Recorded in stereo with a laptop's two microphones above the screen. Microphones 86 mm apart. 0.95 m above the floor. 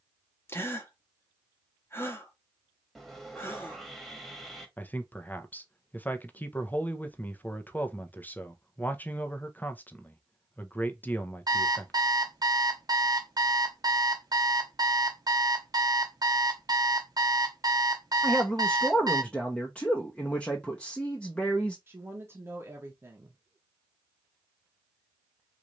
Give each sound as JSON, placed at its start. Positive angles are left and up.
{"t": 0.5, "sound": "a gasp", "side_deg": 30, "distance_m": 0.8}
{"t": 3.0, "sound": "sawing", "side_deg": 0, "distance_m": 1.2}
{"t": 4.8, "sound": "a man speaking", "side_deg": 20, "distance_m": 0.6}
{"t": 11.5, "sound": "an alarm clock", "side_deg": -50, "distance_m": 0.7}
{"t": 18.2, "sound": "a man speaking", "side_deg": 10, "distance_m": 0.7}
{"t": 21.9, "sound": "a woman speaking", "side_deg": -30, "distance_m": 0.8}